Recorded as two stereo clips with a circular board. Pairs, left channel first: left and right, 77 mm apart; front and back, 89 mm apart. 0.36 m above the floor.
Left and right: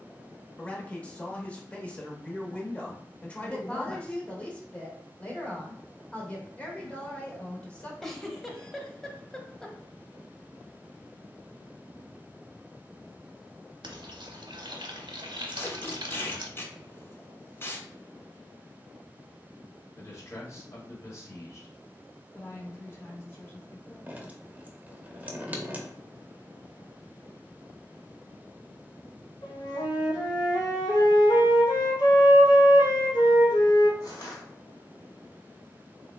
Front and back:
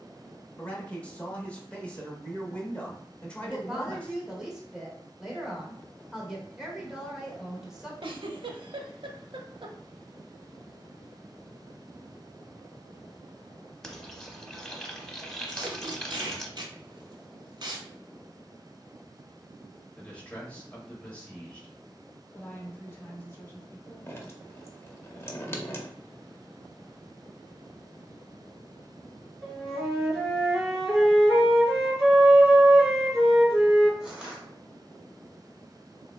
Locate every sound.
0.6 s a man speaking: 50° left, 0.9 m
3.4 s a woman speaking: 115° left, 0.8 m
8.0 s a giggle: 175° left, 0.6 m
13.8 s frying: 85° right, 0.6 m
15.5 s tape being pulled: 150° left, 0.7 m
20.0 s a man speaking: 70° left, 1.3 m
22.3 s a woman speaking: 50° left, 1.3 m
24.1 s dripping: 35° right, 0.6 m
29.4 s a flute: 90° left, 1.1 m
34.0 s crushing: 100° left, 1.1 m